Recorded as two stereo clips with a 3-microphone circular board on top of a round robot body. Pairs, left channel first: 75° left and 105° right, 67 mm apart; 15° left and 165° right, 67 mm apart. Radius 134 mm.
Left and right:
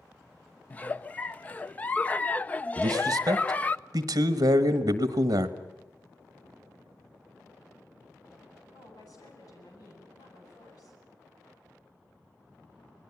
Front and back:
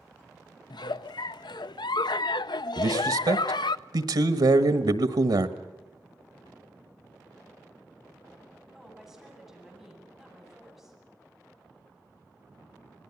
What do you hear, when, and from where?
0.7 s a giggle: 5° left, 0.5 m
2.8 s a man speaking: 145° right, 1.4 m
8.7 s a woman speaking: 110° left, 9 m